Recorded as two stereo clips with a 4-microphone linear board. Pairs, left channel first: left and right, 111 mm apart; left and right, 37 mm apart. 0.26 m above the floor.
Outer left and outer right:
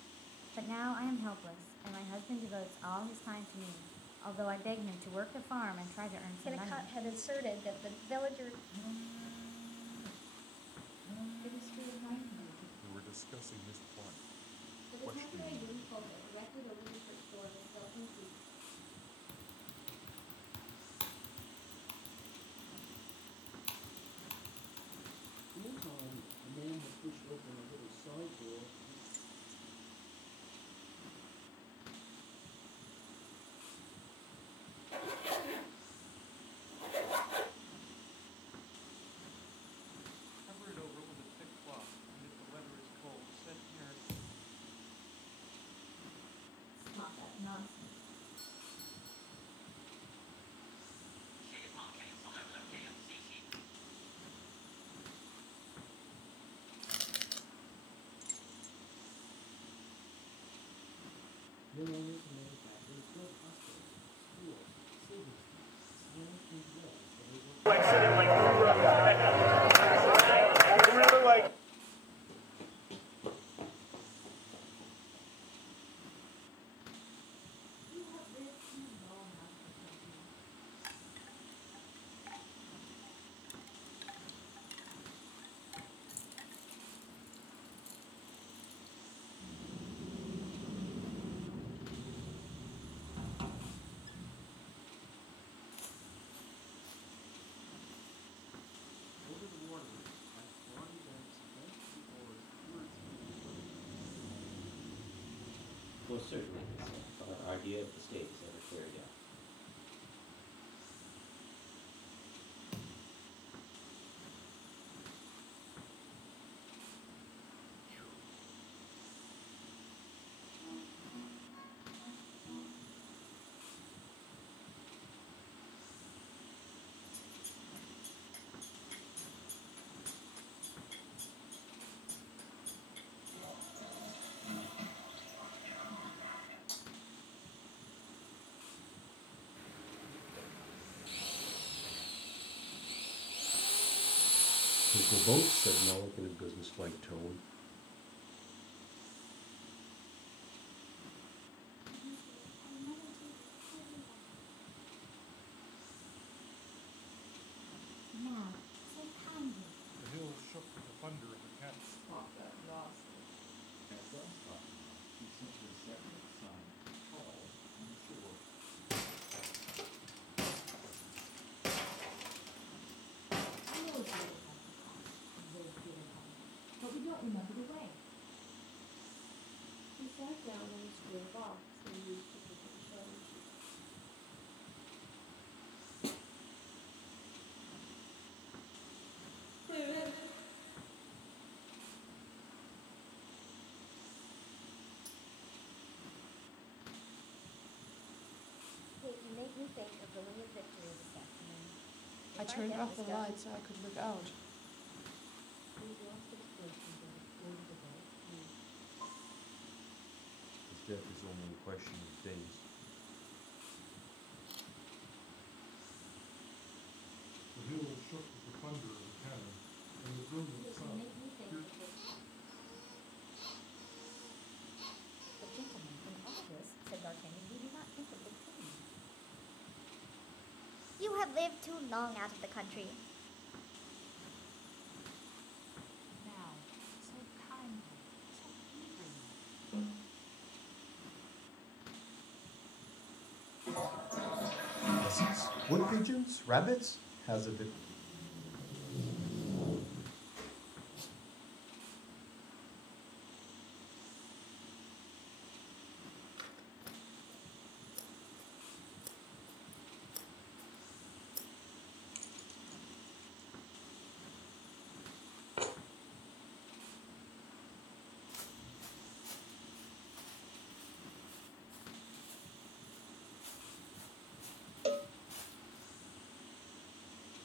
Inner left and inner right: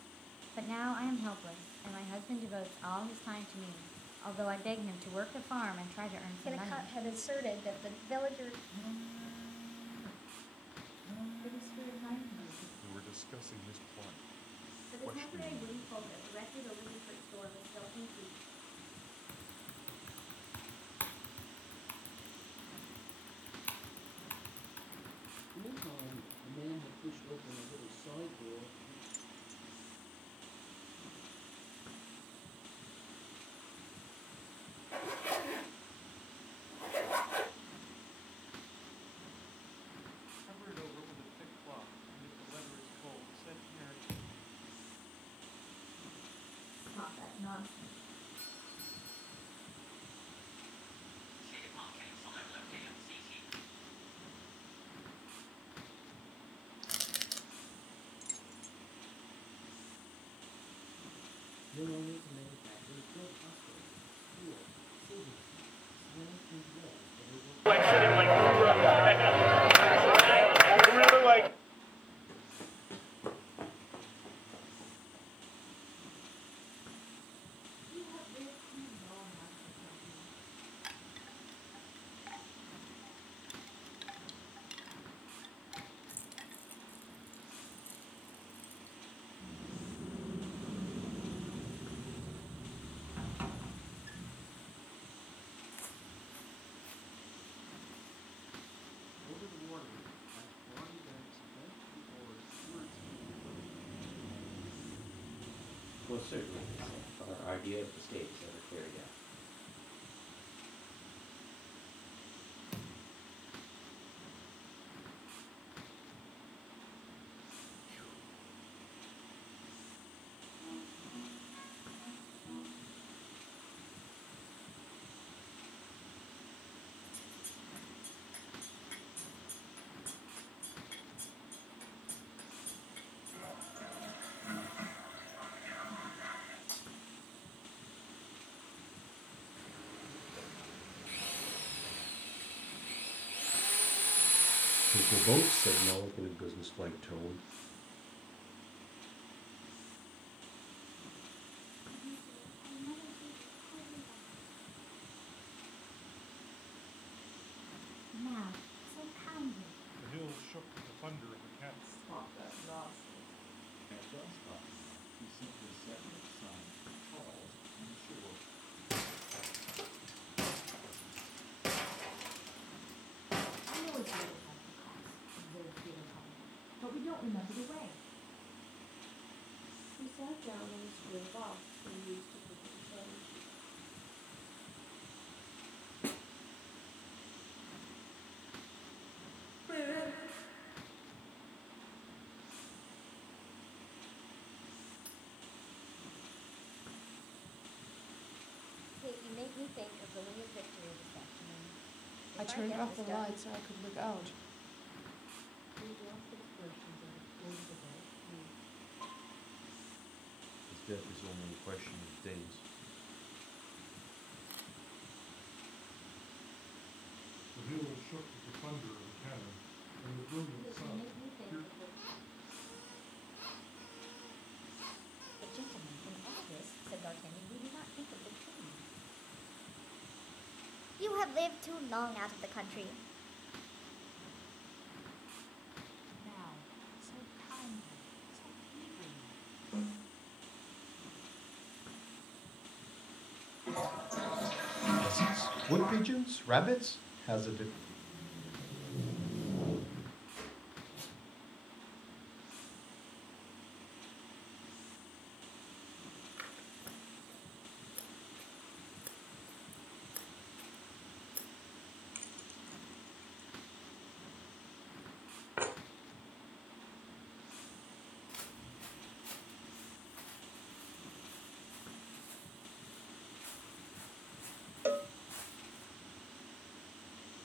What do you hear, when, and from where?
0.6 s a woman speaking: 20° right (ahead or behind), 1.5 m
6.5 s a woman speaking: 5° right (ahead or behind), 1.4 m
8.6 s a phone buzzing: 5° left (ahead or behind), 4 m
11.4 s a woman speaking: 70° left (ahead or behind), 5.5 m
12.8 s a man speaking: 25° right (ahead or behind), 1.1 m
14.9 s a woman speaking: 60° left (ahead or behind), 3 m
19.3 s typing on a keyboard: 60° left (ahead or behind), 1.6 m
25.5 s a woman speaking: 15° left (ahead or behind), 4 m
29.1 s keys jangling: 10° right (ahead or behind), 0.6 m
34.9 s a zipper: 60° left (ahead or behind), 7.5 m
40.5 s a man speaking: 10° right (ahead or behind), 2.0 m
44.1 s a thud: 80° left, 2.5 m
46.7 s a woman speaking: 75° left (ahead or behind), 4 m
48.4 s a doorbell: 50° left (ahead or behind), 4.5 m
51.4 s whispering: 5° left (ahead or behind), 2.0 m
53.5 s a finger snap: 15° left (ahead or behind), 4 m
56.8 s crushing: 10° left (ahead or behind), 1.5 m
58.2 s keys jangling: 5° right (ahead or behind), 0.9 m
61.7 s a man speaking: 55° left (ahead or behind), 5 m
67.7 s a clap: 25° right (ahead or behind), 0.8 m
72.3 s running footsteps: 80° left, 2 m; by 75.8 s 85° left, 5.5 m
77.9 s a woman speaking: 10° left (ahead or behind), 4.5 m
80.8 s a chime: 20° right (ahead or behind), 1.4 m
86.1 s keys jangling: 65° left (ahead or behind), 2.0 m
89.4 s a sliding door: 55° right (ahead or behind), 1.5 m
95.7 s footsteps: 75° left (ahead or behind), 1.0 m; by 99.0 s 20° left (ahead or behind), 4.5 m
99.3 s a man speaking: 30° left (ahead or behind), 2 m
102.6 s a sliding door: 25° left (ahead or behind), 4 m
106.1 s a man speaking: 65° left (ahead or behind), 7 m
112.7 s a thud: 10° right (ahead or behind), 3.5 m
117.9 s whispering: 10° left (ahead or behind), 1.1 m
120.6 s a violin: 30° left (ahead or behind), 1.7 m
127.0 s scissors: 75° left (ahead or behind), 7 m
133.3 s a toilet flushing: 70° right (ahead or behind), 2 m
136.7 s breaking glass: 60° left (ahead or behind), 3 m
139.5 s breathing: 15° right (ahead or behind), 2.5 m
141.1 s a drill: 55° left (ahead or behind), 2.5 m
144.9 s a man speaking: 5° left (ahead or behind), 1.4 m
151.9 s a woman speaking: 40° left (ahead or behind), 3.5 m
158.1 s a woman speaking: 45° right (ahead or behind), 1.8 m
160.0 s a man speaking: 25° right (ahead or behind), 1.2 m
161.8 s a woman speaking: 80° left, 5 m
163.9 s a man speaking: 15° left (ahead or behind), 6 m
168.9 s breaking glass: centre (ahead or behind), 3.5 m
173.7 s a woman speaking: 60° left (ahead or behind), 2 m
179.9 s a woman speaking: 55° left (ahead or behind), 7.5 m
186.0 s a snare drum: 60° left (ahead or behind), 2.5 m
189.7 s singing: 70° left (ahead or behind), 2 m
195.1 s a dropped coin: 35° right (ahead or behind), 1.3 m
199.0 s a woman speaking: 20° right (ahead or behind), 1.3 m
202.4 s a woman speaking: centre (ahead or behind), 1.3 m
205.8 s a woman speaking: 40° left (ahead or behind), 5 m
209.0 s a piano: 45° left (ahead or behind), 5 m
210.7 s a man speaking: 30° left (ahead or behind), 1.3 m
214.5 s a camera shutter: 60° right (ahead or behind), 1.4 m
217.6 s a man speaking: 25° left (ahead or behind), 2 m
220.6 s a woman speaking: 5° left (ahead or behind), 2.0 m
222.0 s a squeak: 60° left (ahead or behind), 2.5 m
225.4 s a woman speaking: 15° left (ahead or behind), 1.4 m
231.0 s a woman speaking: 5° left (ahead or behind), 1.0 m
236.1 s a woman speaking: centre (ahead or behind), 2 m
239.7 s a snare drum: 85° left, 4.5 m
243.7 s a toilet flushing: 15° left (ahead or behind), 3.5 m
245.0 s a man speaking: 30° left (ahead or behind), 2 m
247.8 s tape being pulled: 50° left (ahead or behind), 5.5 m
250.3 s a gunshot: 25° left (ahead or behind), 6.5 m
256.4 s scissors: 45° right (ahead or behind), 3.5 m
262.1 s keys jangling: 60° right (ahead or behind), 2 m
268.3 s footsteps: 30° left (ahead or behind), 6.5 m; by 275.9 s 85° left, 6 m
274.9 s a cowbell: 65° right (ahead or behind), 0.6 m